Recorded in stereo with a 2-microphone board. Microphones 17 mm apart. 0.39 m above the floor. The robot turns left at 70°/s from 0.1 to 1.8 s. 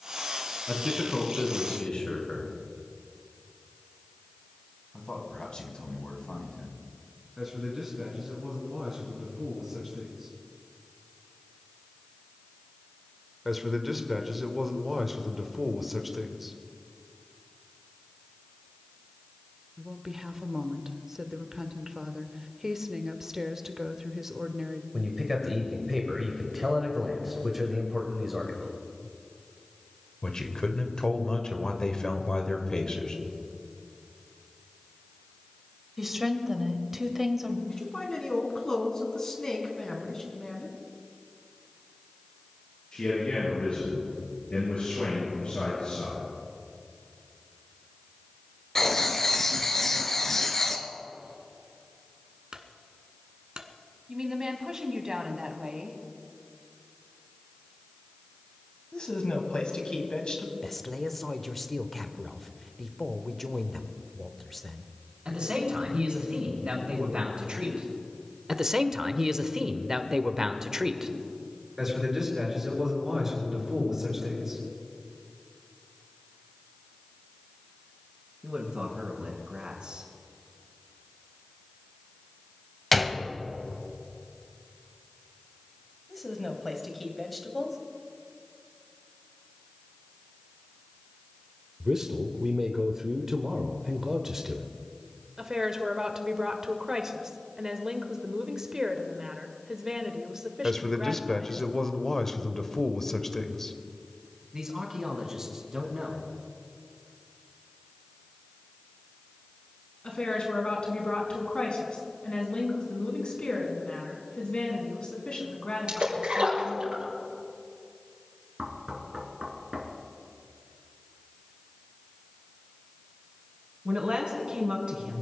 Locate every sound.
0.7 s a man speaking: 170° right, 3.5 m; by 2.6 s 110° left, 3.5 m
4.9 s a man speaking: 65° left (ahead or behind), 3.5 m
7.4 s a man speaking: 15° right (ahead or behind), 3.5 m
13.4 s a man speaking: 10° right (ahead or behind), 1.4 m
19.8 s a woman speaking: 25° right (ahead or behind), 1.1 m
24.9 s a man speaking: 5° right (ahead or behind), 1.8 m
30.2 s a man speaking: 45° left (ahead or behind), 1.8 m
36.0 s a woman speaking: 20° right (ahead or behind), 1.9 m
37.7 s a man speaking: 30° left (ahead or behind), 3.5 m
42.9 s a man speaking: 70° left (ahead or behind), 5.5 m
48.8 s writing: 20° left (ahead or behind), 1.3 m
52.5 s a clunk: 45° right (ahead or behind), 1.5 m
54.1 s a woman speaking: 35° right (ahead or behind), 2.5 m
58.9 s a woman speaking: 60° left (ahead or behind), 3 m
60.6 s a man speaking: 5° left (ahead or behind), 1.0 m
65.2 s a man speaking: 75° right (ahead or behind), 5 m
68.5 s a man speaking: 30° right (ahead or behind), 1.1 m
71.8 s a man speaking: 25° right (ahead or behind), 7.5 m
78.4 s a man speaking: 75° right (ahead or behind), 4.5 m
82.9 s a gunshot: centre (ahead or behind), 1.4 m
86.1 s a woman speaking: 5° left (ahead or behind), 2.5 m
91.8 s a man speaking: 25° right (ahead or behind), 1.0 m
95.4 s a woman speaking: 35° right (ahead or behind), 1.4 m
100.6 s a man speaking: 25° left (ahead or behind), 1.1 m
104.5 s a man speaking: 40° right (ahead or behind), 4 m
110.0 s a woman speaking: 75° left (ahead or behind), 4.5 m
115.9 s a splash: 80° right, 4 m
118.6 s knocking: 40° right (ahead or behind), 3 m
123.8 s a woman speaking: 75° right (ahead or behind), 4 m